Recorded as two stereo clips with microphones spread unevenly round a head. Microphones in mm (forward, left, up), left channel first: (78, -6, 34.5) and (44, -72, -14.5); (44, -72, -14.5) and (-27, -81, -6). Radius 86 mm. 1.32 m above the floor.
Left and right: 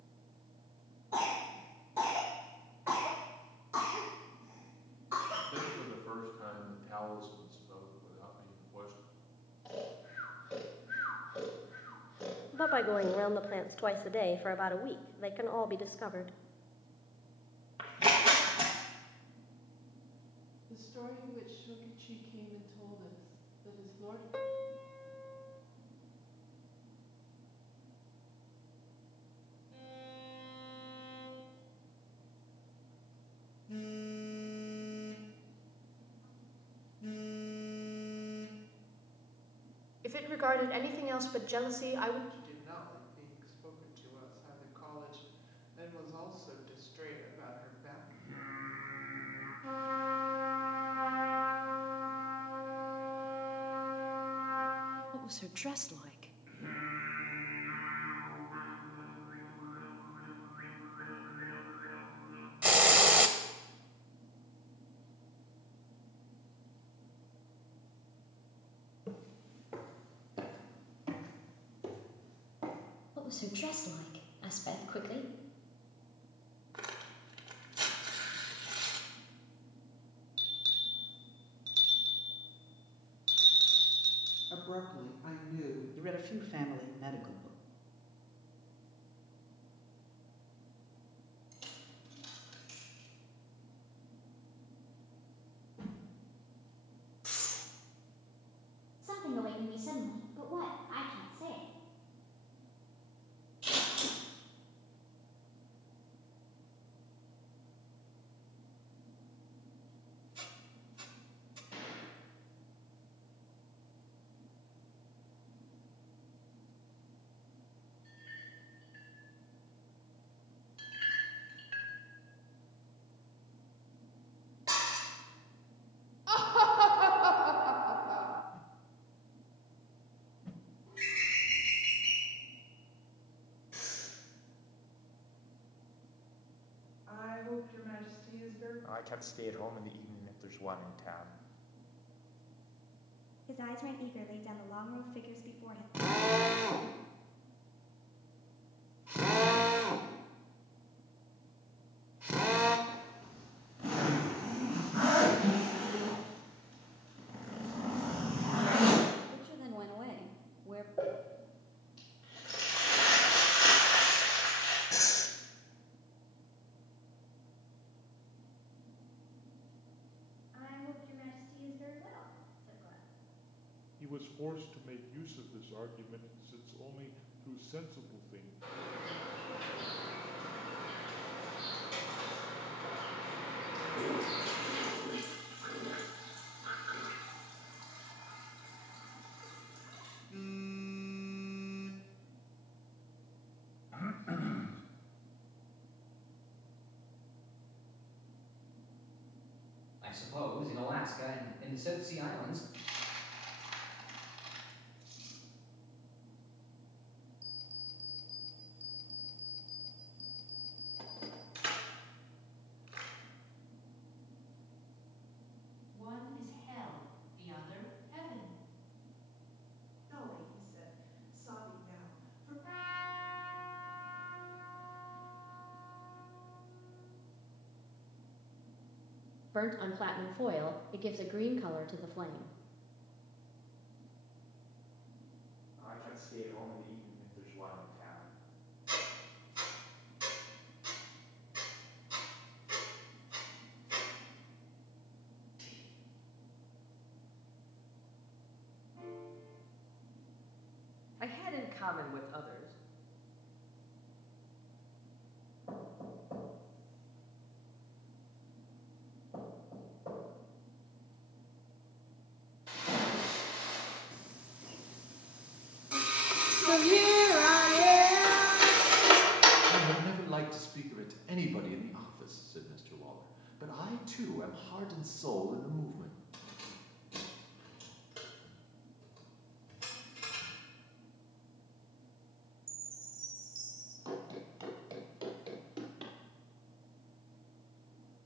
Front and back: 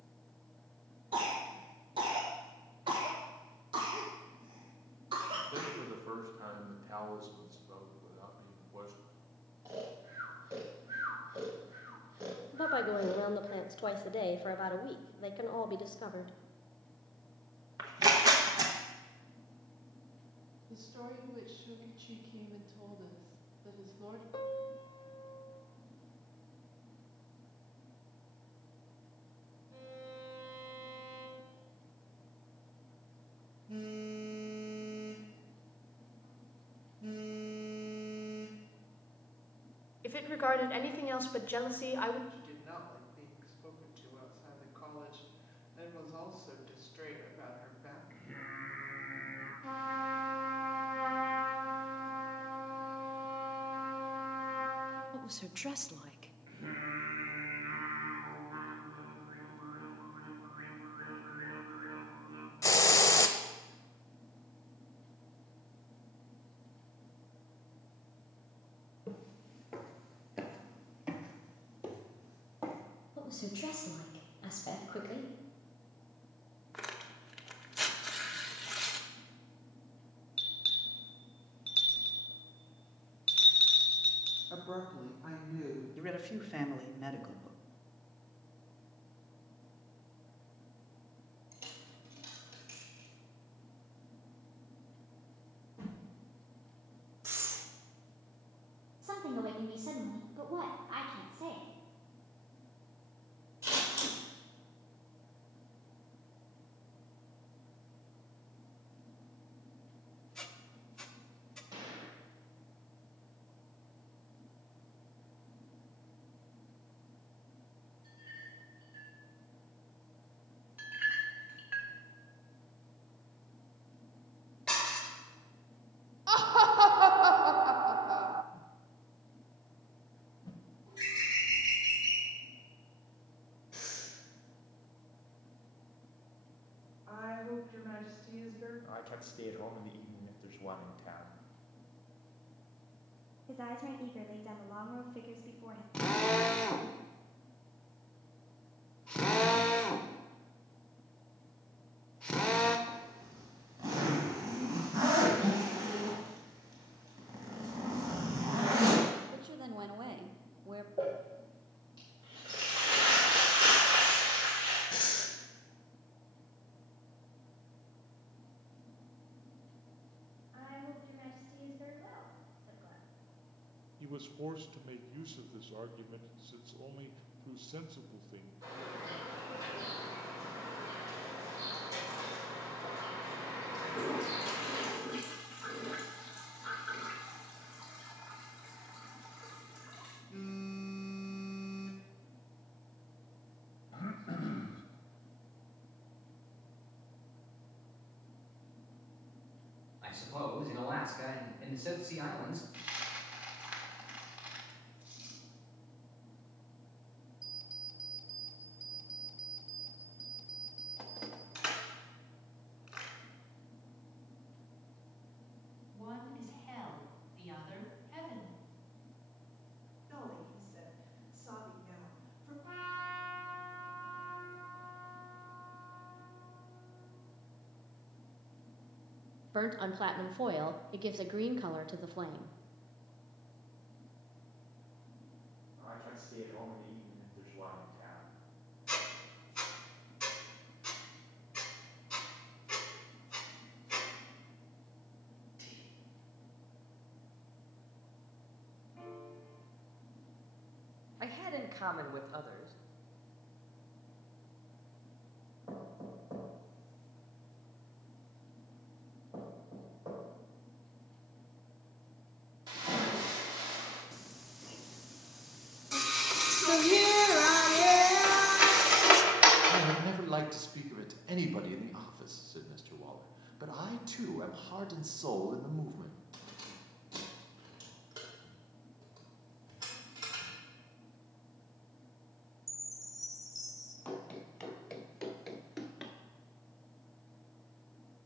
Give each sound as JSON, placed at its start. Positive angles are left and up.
{"t": 1.1, "sound": "a cough", "azimuth_deg": 180, "distance_m": 1.2}
{"t": 5.5, "sound": "a man speaking", "azimuth_deg": -130, "distance_m": 1.5}
{"t": 9.7, "sound": "snoring", "azimuth_deg": 130, "distance_m": 0.6}
{"t": 12.5, "sound": "a woman speaking", "azimuth_deg": 15, "distance_m": 0.5}
{"t": 17.8, "sound": "tearing paper", "azimuth_deg": 170, "distance_m": 0.7}
{"t": 20.7, "sound": "a woman speaking", "azimuth_deg": -150, "distance_m": 1.6}
{"t": 24.3, "sound": "a piano", "azimuth_deg": -10, "distance_m": 0.5}
{"t": 29.7, "sound": "a violin", "azimuth_deg": -140, "distance_m": 2.0}
{"t": 33.7, "sound": "a phone buzzing", "azimuth_deg": 125, "distance_m": 0.6}
{"t": 40.0, "sound": "a woman speaking", "azimuth_deg": -55, "distance_m": 0.9}
{"t": 42.3, "sound": "a woman speaking", "azimuth_deg": -95, "distance_m": 2.0}
{"t": 48.1, "sound": "singing", "azimuth_deg": -70, "distance_m": 2.5}
{"t": 49.6, "sound": "a trumpet", "azimuth_deg": 130, "distance_m": 1.0}
{"t": 55.1, "sound": "a woman speaking", "azimuth_deg": -80, "distance_m": 0.5}
{"t": 56.5, "sound": "singing", "azimuth_deg": -150, "distance_m": 1.3}
{"t": 62.6, "sound": "a hiss", "azimuth_deg": -40, "distance_m": 0.8}
{"t": 69.1, "sound": "footsteps", "azimuth_deg": 80, "distance_m": 1.5}
{"t": 73.2, "sound": "a woman speaking", "azimuth_deg": 50, "distance_m": 0.8}
{"t": 76.7, "sound": "tearing paper", "azimuth_deg": -85, "distance_m": 1.1}
{"t": 80.4, "sound": "a bell", "azimuth_deg": -75, "distance_m": 2.5}
{"t": 84.5, "sound": "a woman speaking", "azimuth_deg": 100, "distance_m": 0.9}
{"t": 86.0, "sound": "a man speaking", "azimuth_deg": -85, "distance_m": 1.3}
{"t": 91.5, "sound": "a dropped coin", "azimuth_deg": -150, "distance_m": 1.9}
{"t": 95.8, "sound": "a whoosh", "azimuth_deg": -115, "distance_m": 4.5}
{"t": 97.2, "sound": "breathing", "azimuth_deg": -145, "distance_m": 0.5}
{"t": 99.0, "sound": "a woman speaking", "azimuth_deg": -155, "distance_m": 1.0}
{"t": 103.6, "sound": "scissors", "azimuth_deg": -125, "distance_m": 3.5}
{"t": 110.3, "sound": "a squeak", "azimuth_deg": -80, "distance_m": 0.9}
{"t": 111.7, "sound": "a gunshot", "azimuth_deg": -175, "distance_m": 2.5}
{"t": 118.0, "sound": "a clink", "azimuth_deg": -165, "distance_m": 3.5}
{"t": 120.8, "sound": "a clink", "azimuth_deg": -110, "distance_m": 1.2}
{"t": 124.7, "sound": "dishes clattering", "azimuth_deg": -75, "distance_m": 3.5}
{"t": 126.3, "sound": "laughter", "azimuth_deg": -145, "distance_m": 0.5}
{"t": 128.5, "sound": "a whoosh", "azimuth_deg": 5, "distance_m": 0.8}
{"t": 130.9, "sound": "a bird", "azimuth_deg": -165, "distance_m": 4.0}
{"t": 133.7, "sound": "breathing", "azimuth_deg": 95, "distance_m": 1.8}
{"t": 137.1, "sound": "a woman speaking", "azimuth_deg": -140, "distance_m": 4.5}
{"t": 138.8, "sound": "a man speaking", "azimuth_deg": 25, "distance_m": 0.6}
{"t": 143.5, "sound": "a woman speaking", "azimuth_deg": 100, "distance_m": 0.6}
{"t": 145.9, "sound": "a drill", "azimuth_deg": -65, "distance_m": 1.0}
{"t": 152.9, "sound": "a zipper", "azimuth_deg": -175, "distance_m": 2.0}
{"t": 159.2, "sound": "a woman speaking", "azimuth_deg": -165, "distance_m": 0.7}
{"t": 161.0, "sound": "crumpling", "azimuth_deg": 155, "distance_m": 3.0}
{"t": 164.9, "sound": "breathing", "azimuth_deg": 30, "distance_m": 0.8}
{"t": 170.5, "sound": "a woman speaking", "azimuth_deg": -150, "distance_m": 2.5}
{"t": 174.0, "sound": "a man speaking", "azimuth_deg": -175, "distance_m": 0.5}
{"t": 178.6, "sound": "a bird", "azimuth_deg": -145, "distance_m": 4.5}
{"t": 183.9, "sound": "a toilet flushing", "azimuth_deg": -100, "distance_m": 4.0}
{"t": 190.3, "sound": "a phone buzzing", "azimuth_deg": 80, "distance_m": 1.0}
{"t": 193.9, "sound": "throat clearing", "azimuth_deg": 30, "distance_m": 0.7}
{"t": 200.0, "sound": "a man speaking", "azimuth_deg": -105, "distance_m": 4.5}
{"t": 202.7, "sound": "a dropped coin", "azimuth_deg": -115, "distance_m": 1.5}
{"t": 207.4, "sound": "an alarm clock", "azimuth_deg": -95, "distance_m": 1.1}
{"t": 211.6, "sound": "crushing", "azimuth_deg": -105, "distance_m": 2.0}
{"t": 215.9, "sound": "a woman speaking", "azimuth_deg": -90, "distance_m": 4.5}
{"t": 220.1, "sound": "a woman speaking", "azimuth_deg": -95, "distance_m": 3.0}
{"t": 222.6, "sound": "a trumpet", "azimuth_deg": 165, "distance_m": 4.0}
{"t": 229.5, "sound": "a woman speaking", "azimuth_deg": -160, "distance_m": 0.6}
{"t": 235.8, "sound": "a man speaking", "azimuth_deg": 180, "distance_m": 2.5}
{"t": 238.9, "sound": "a squeak", "azimuth_deg": -75, "distance_m": 1.6}
{"t": 245.6, "sound": "whispering", "azimuth_deg": -125, "distance_m": 4.5}
{"t": 249.0, "sound": "a piano", "azimuth_deg": -85, "distance_m": 3.5}
{"t": 251.2, "sound": "a man speaking", "azimuth_deg": -135, "distance_m": 0.9}
{"t": 255.7, "sound": "knocking", "azimuth_deg": -140, "distance_m": 4.0}
{"t": 262.7, "sound": "a splash", "azimuth_deg": -165, "distance_m": 2.5}
{"t": 264.1, "sound": "singing", "azimuth_deg": -80, "distance_m": 0.7}
{"t": 268.2, "sound": "cutlery clinking", "azimuth_deg": -105, "distance_m": 1.8}
{"t": 269.7, "sound": "a man speaking", "azimuth_deg": -160, "distance_m": 0.8}
{"t": 276.3, "sound": "keys jangling", "azimuth_deg": -170, "distance_m": 1.7}
{"t": 282.7, "sound": "a chime", "azimuth_deg": -105, "distance_m": 1.2}
{"t": 284.1, "sound": "running footsteps", "azimuth_deg": -70, "distance_m": 2.5}